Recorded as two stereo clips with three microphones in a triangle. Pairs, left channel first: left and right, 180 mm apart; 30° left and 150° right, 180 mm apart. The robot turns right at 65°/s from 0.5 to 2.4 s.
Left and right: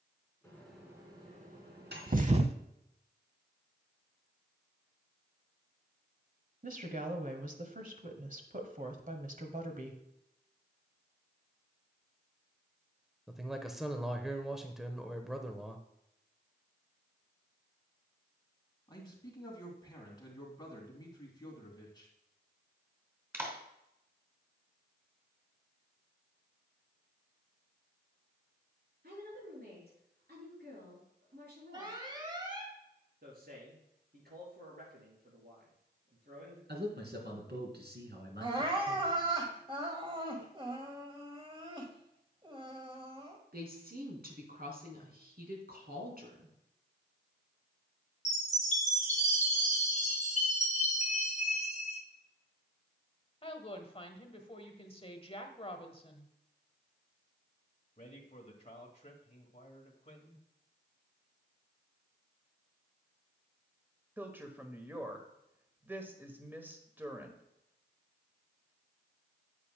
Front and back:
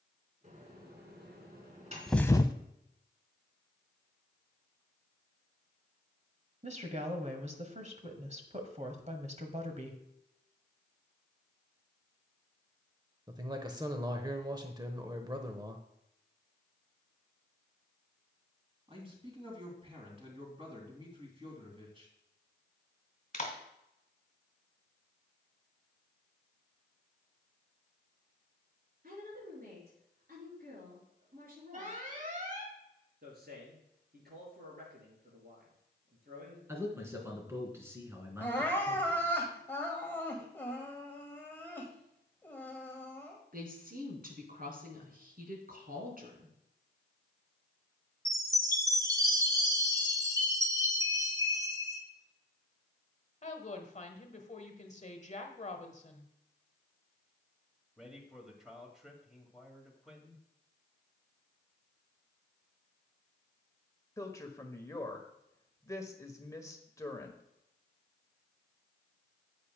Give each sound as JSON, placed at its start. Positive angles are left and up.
{"t": 0.4, "sound": "a microwave", "azimuth_deg": 165, "distance_m": 3.0}
{"t": 2.1, "sound": "a thud", "azimuth_deg": -60, "distance_m": 0.6}
{"t": 6.6, "sound": "a woman speaking", "azimuth_deg": -110, "distance_m": 1.5}
{"t": 13.3, "sound": "a man speaking", "azimuth_deg": -175, "distance_m": 0.9}
{"t": 18.9, "sound": "a man speaking", "azimuth_deg": 155, "distance_m": 3.5}
{"t": 23.3, "sound": "a clap", "azimuth_deg": -15, "distance_m": 2.0}
{"t": 29.0, "sound": "a woman speaking", "azimuth_deg": -115, "distance_m": 5.5}
{"t": 31.7, "sound": "an alarm", "azimuth_deg": -145, "distance_m": 2.5}
{"t": 33.2, "sound": "a man speaking", "azimuth_deg": -120, "distance_m": 5.0}
{"t": 36.7, "sound": "a man speaking", "azimuth_deg": -75, "distance_m": 3.0}
{"t": 38.4, "sound": "crying", "azimuth_deg": -45, "distance_m": 1.9}
{"t": 43.5, "sound": "a woman speaking", "azimuth_deg": -120, "distance_m": 3.0}
{"t": 48.2, "sound": "a chime", "azimuth_deg": 140, "distance_m": 3.0}
{"t": 53.4, "sound": "a woman speaking", "azimuth_deg": 50, "distance_m": 1.3}
{"t": 58.0, "sound": "a man speaking", "azimuth_deg": 125, "distance_m": 1.6}
{"t": 64.2, "sound": "a woman speaking", "azimuth_deg": -25, "distance_m": 1.4}